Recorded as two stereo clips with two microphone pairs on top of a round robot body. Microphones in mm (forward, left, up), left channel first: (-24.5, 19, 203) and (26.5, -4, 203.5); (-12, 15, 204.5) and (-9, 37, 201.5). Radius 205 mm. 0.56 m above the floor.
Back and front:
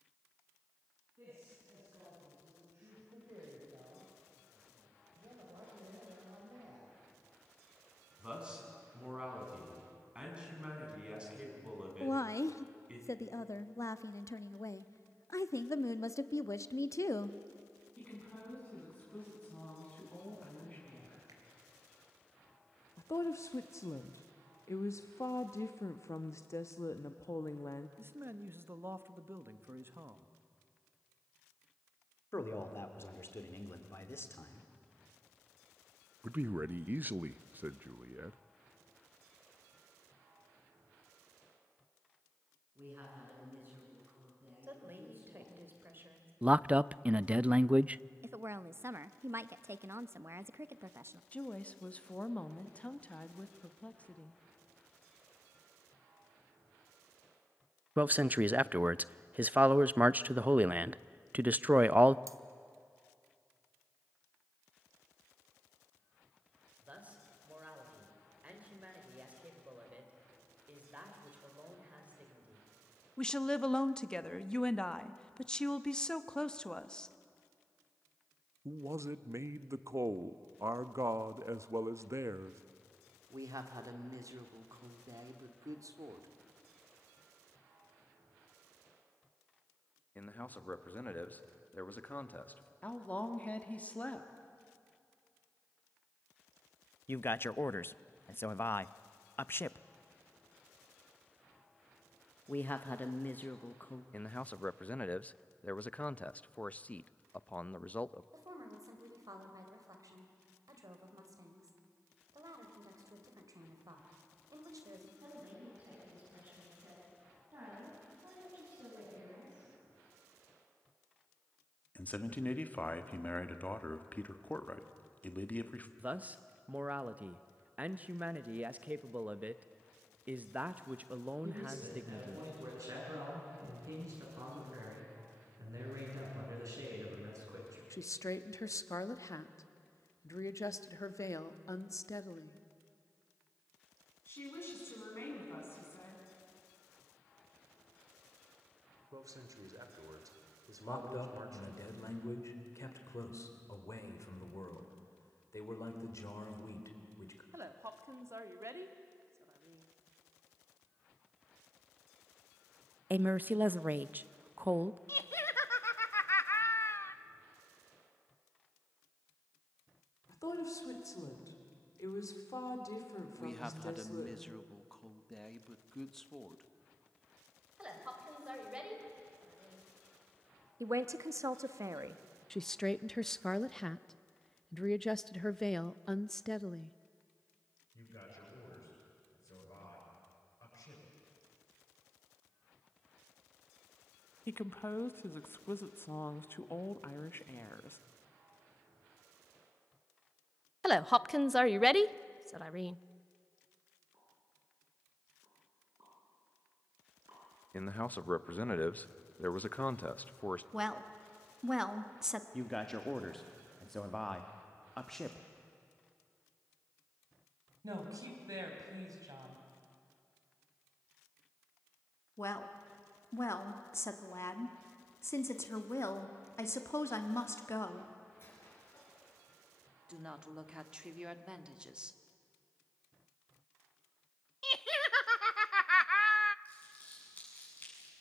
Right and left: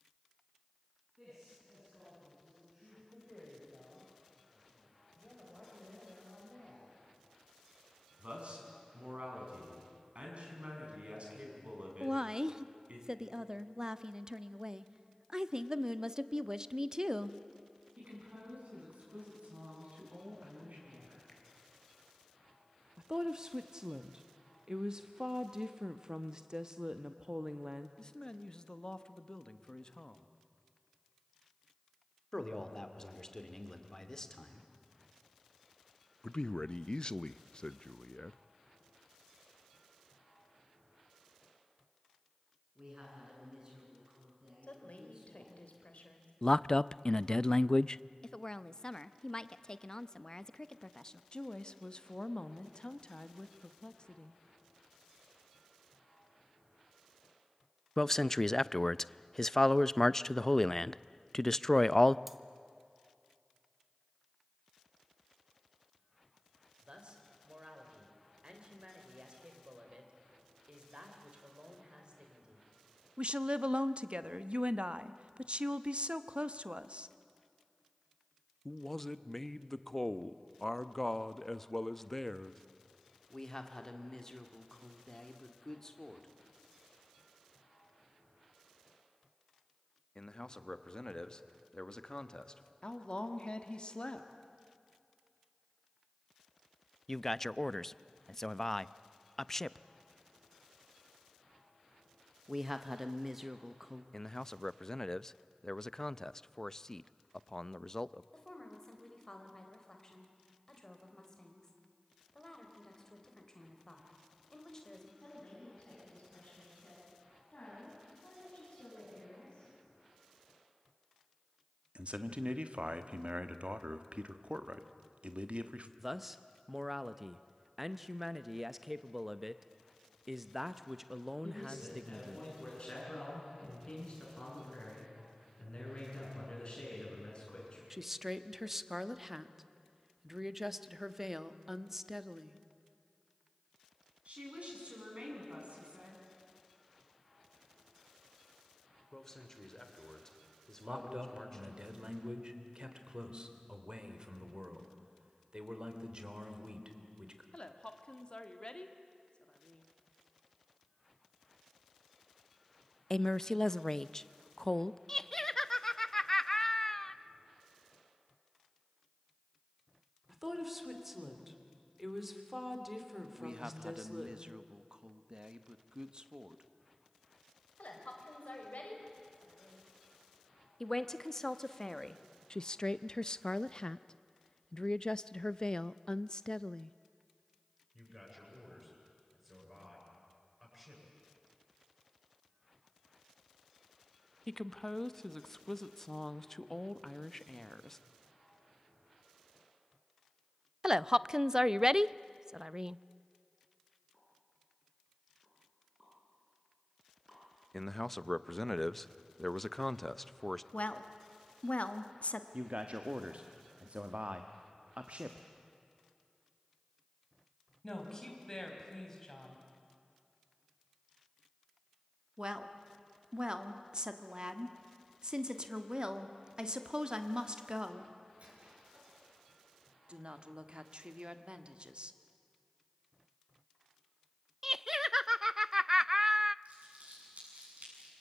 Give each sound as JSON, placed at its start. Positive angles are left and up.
{"t": 1.2, "sound": "a man speaking", "azimuth_deg": 15, "distance_m": 9.5}
{"t": 3.1, "sound": "a man speaking", "azimuth_deg": -15, "distance_m": 5.0}
{"t": 8.2, "sound": "a man speaking", "azimuth_deg": 45, "distance_m": 6.5}
{"t": 12.0, "sound": "a woman speaking", "azimuth_deg": 135, "distance_m": 1.2}
{"t": 18.0, "sound": "a woman speaking", "azimuth_deg": 85, "distance_m": 7.5}
{"t": 21.3, "sound": "a finger snap", "azimuth_deg": -20, "distance_m": 3.5}
{"t": 23.0, "sound": "a woman speaking", "azimuth_deg": 135, "distance_m": 1.0}
{"t": 28.0, "sound": "a man speaking", "azimuth_deg": -50, "distance_m": 1.4}
{"t": 32.3, "sound": "a man speaking", "azimuth_deg": -165, "distance_m": 2.5}
{"t": 36.2, "sound": "a man speaking", "azimuth_deg": -60, "distance_m": 0.7}
{"t": 42.8, "sound": "a man speaking", "azimuth_deg": 30, "distance_m": 10.0}
{"t": 44.6, "sound": "a woman speaking", "azimuth_deg": -75, "distance_m": 3.0}
{"t": 46.4, "sound": "a man speaking", "azimuth_deg": -65, "distance_m": 0.6}
{"t": 48.2, "sound": "a woman speaking", "azimuth_deg": -45, "distance_m": 0.9}
{"t": 51.3, "sound": "a woman speaking", "azimuth_deg": -145, "distance_m": 1.5}
{"t": 58.0, "sound": "a man speaking", "azimuth_deg": -30, "distance_m": 0.6}
{"t": 62.3, "sound": "cutlery clinking", "azimuth_deg": 5, "distance_m": 0.8}
{"t": 66.8, "sound": "a man speaking", "azimuth_deg": 40, "distance_m": 4.0}
{"t": 73.2, "sound": "a woman speaking", "azimuth_deg": 80, "distance_m": 1.2}
{"t": 78.7, "sound": "a man speaking", "azimuth_deg": -20, "distance_m": 1.0}
{"t": 83.3, "sound": "a man speaking", "azimuth_deg": -30, "distance_m": 2.5}
{"t": 90.2, "sound": "a man speaking", "azimuth_deg": -155, "distance_m": 1.6}
{"t": 92.8, "sound": "a woman speaking", "azimuth_deg": -145, "distance_m": 1.8}
{"t": 97.1, "sound": "a man speaking", "azimuth_deg": -175, "distance_m": 0.7}
{"t": 102.5, "sound": "a man speaking", "azimuth_deg": 135, "distance_m": 1.3}
{"t": 104.1, "sound": "a man speaking", "azimuth_deg": -165, "distance_m": 0.7}
{"t": 108.3, "sound": "a woman speaking", "azimuth_deg": -30, "distance_m": 3.5}
{"t": 115.2, "sound": "a woman speaking", "azimuth_deg": -45, "distance_m": 7.0}
{"t": 122.0, "sound": "a man speaking", "azimuth_deg": 95, "distance_m": 1.3}
{"t": 126.0, "sound": "a man speaking", "azimuth_deg": 20, "distance_m": 0.9}
{"t": 131.4, "sound": "a man speaking", "azimuth_deg": -45, "distance_m": 8.5}
{"t": 137.9, "sound": "a woman speaking", "azimuth_deg": 155, "distance_m": 1.3}
{"t": 144.2, "sound": "a woman speaking", "azimuth_deg": 110, "distance_m": 8.0}
{"t": 149.1, "sound": "a man speaking", "azimuth_deg": -30, "distance_m": 2.5}
{"t": 150.8, "sound": "a man speaking", "azimuth_deg": 130, "distance_m": 3.5}
{"t": 157.5, "sound": "a woman speaking", "azimuth_deg": -55, "distance_m": 2.0}
{"t": 163.1, "sound": "a woman speaking", "azimuth_deg": -35, "distance_m": 0.7}
{"t": 165.1, "sound": "laughter", "azimuth_deg": -175, "distance_m": 1.0}
{"t": 170.3, "sound": "a woman speaking", "azimuth_deg": 160, "distance_m": 3.0}
{"t": 173.3, "sound": "a man speaking", "azimuth_deg": 75, "distance_m": 1.5}
{"t": 177.8, "sound": "a woman speaking", "azimuth_deg": -95, "distance_m": 4.5}
{"t": 180.8, "sound": "a man speaking", "azimuth_deg": -25, "distance_m": 1.1}
{"t": 182.5, "sound": "a woman speaking", "azimuth_deg": -135, "distance_m": 0.6}
{"t": 187.9, "sound": "a man speaking", "azimuth_deg": 165, "distance_m": 8.5}
{"t": 194.5, "sound": "a woman speaking", "azimuth_deg": -175, "distance_m": 1.1}
{"t": 200.8, "sound": "a woman speaking", "azimuth_deg": 60, "distance_m": 0.6}
{"t": 204.1, "sound": "a pop", "azimuth_deg": 5, "distance_m": 8.5}
{"t": 207.7, "sound": "a man speaking", "azimuth_deg": 175, "distance_m": 0.9}
{"t": 210.7, "sound": "a woman speaking", "azimuth_deg": -105, "distance_m": 1.5}
{"t": 212.5, "sound": "a man speaking", "azimuth_deg": 70, "distance_m": 1.3}
{"t": 217.8, "sound": "a woman speaking", "azimuth_deg": -30, "distance_m": 4.0}
{"t": 222.4, "sound": "a woman speaking", "azimuth_deg": 125, "distance_m": 1.8}
{"t": 228.3, "sound": "a squeak", "azimuth_deg": 105, "distance_m": 7.5}
{"t": 230.1, "sound": "a woman speaking", "azimuth_deg": 45, "distance_m": 1.5}
{"t": 234.6, "sound": "laughter", "azimuth_deg": 80, "distance_m": 0.6}
{"t": 236.7, "sound": "crumpling", "azimuth_deg": 90, "distance_m": 9.5}